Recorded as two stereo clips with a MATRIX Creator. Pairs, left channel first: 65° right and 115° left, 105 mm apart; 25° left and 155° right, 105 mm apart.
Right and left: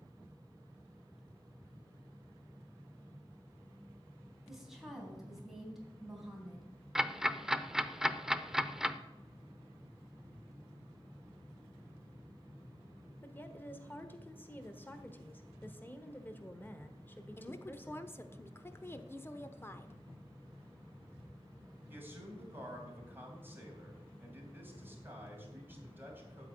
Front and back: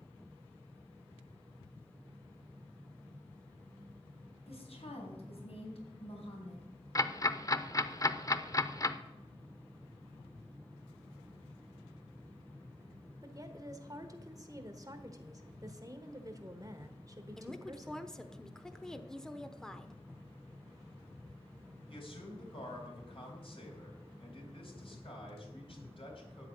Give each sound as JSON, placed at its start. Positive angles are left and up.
{"t": 4.5, "sound": "a woman speaking", "azimuth_deg": 25, "distance_m": 3.0}
{"t": 7.0, "sound": "ticking", "azimuth_deg": 30, "distance_m": 0.6}
{"t": 13.2, "sound": "a woman speaking", "azimuth_deg": -125, "distance_m": 1.2}
{"t": 17.4, "sound": "a woman speaking", "azimuth_deg": -55, "distance_m": 0.8}
{"t": 21.9, "sound": "a man speaking", "azimuth_deg": 45, "distance_m": 3.5}